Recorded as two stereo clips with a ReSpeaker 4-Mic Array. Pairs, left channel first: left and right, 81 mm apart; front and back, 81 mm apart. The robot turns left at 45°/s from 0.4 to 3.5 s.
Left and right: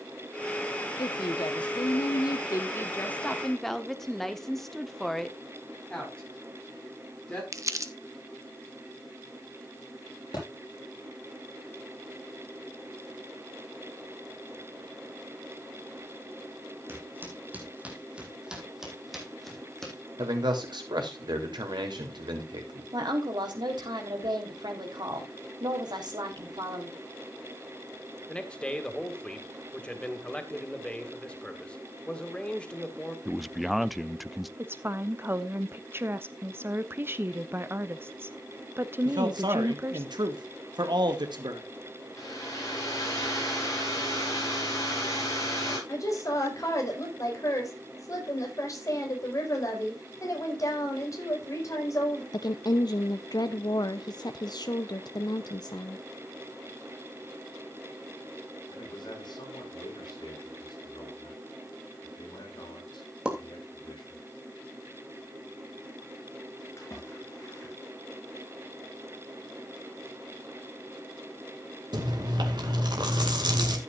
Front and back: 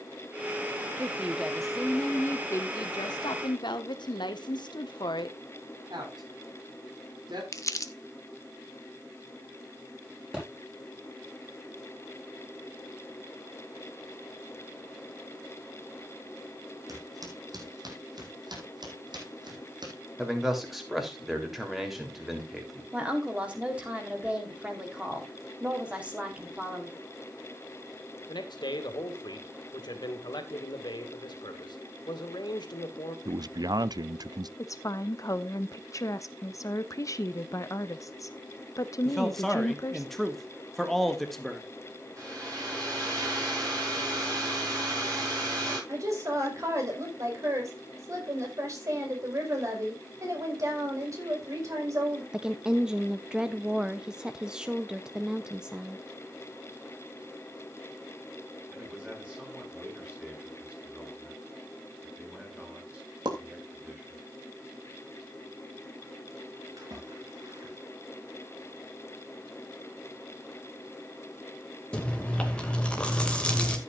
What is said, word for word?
If you've ever seen one, you'd think you dressed up in velvet and lace and stood for it. Out. Yep. Having thus expressed their determination to vindicate me. My uncle lost no time in obeying the friendly call, nor was I slack in following. The next day, the whole fleet, which had been collected in the bay for this purpose, was arranged in the form. It was beyond him to consider. Its fine color and picturesqueness are appreciated by artists, but to me, felt the sorry, junipers... in truth, for all Vicksburg. I just saw a car that looked like hers slip in the fresh sand at the river levee, and it went down, and two or three times over. Like an engine of dread war, he set his shoulder to the mountainside. And it was at a somewhat later stage of this development that they went on the expedition.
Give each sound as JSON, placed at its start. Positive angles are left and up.
{"t": 1.0, "sound": "a woman speaking", "azimuth_deg": 115, "distance_m": 1.5}
{"t": 5.9, "sound": "a woman speaking", "azimuth_deg": 165, "distance_m": 5.5}
{"t": 7.5, "sound": "crumpling", "azimuth_deg": -45, "distance_m": 1.0}
{"t": 10.3, "sound": "a thud", "azimuth_deg": 100, "distance_m": 6.0}
{"t": 16.9, "sound": "footsteps", "azimuth_deg": -145, "distance_m": 4.5}
{"t": 20.2, "sound": "a man speaking", "azimuth_deg": -95, "distance_m": 3.5}
{"t": 22.9, "sound": "a woman speaking", "azimuth_deg": -105, "distance_m": 4.0}
{"t": 28.3, "sound": "a man speaking", "azimuth_deg": 15, "distance_m": 2.5}
{"t": 33.2, "sound": "a man speaking", "azimuth_deg": 180, "distance_m": 0.5}
{"t": 34.6, "sound": "a woman speaking", "azimuth_deg": -35, "distance_m": 1.0}
{"t": 39.0, "sound": "a man speaking", "azimuth_deg": -85, "distance_m": 1.9}
{"t": 42.2, "sound": "a hair dryer", "azimuth_deg": 135, "distance_m": 9.5}
{"t": 45.9, "sound": "a woman speaking", "azimuth_deg": 135, "distance_m": 5.5}
{"t": 52.3, "sound": "a woman speaking", "azimuth_deg": 100, "distance_m": 0.7}
{"t": 58.7, "sound": "a man speaking", "azimuth_deg": 105, "distance_m": 7.5}
{"t": 63.2, "sound": "a pop", "azimuth_deg": -165, "distance_m": 3.0}
{"t": 66.8, "sound": "a splash", "azimuth_deg": 140, "distance_m": 6.0}
{"t": 71.9, "sound": "chewing", "azimuth_deg": -75, "distance_m": 2.5}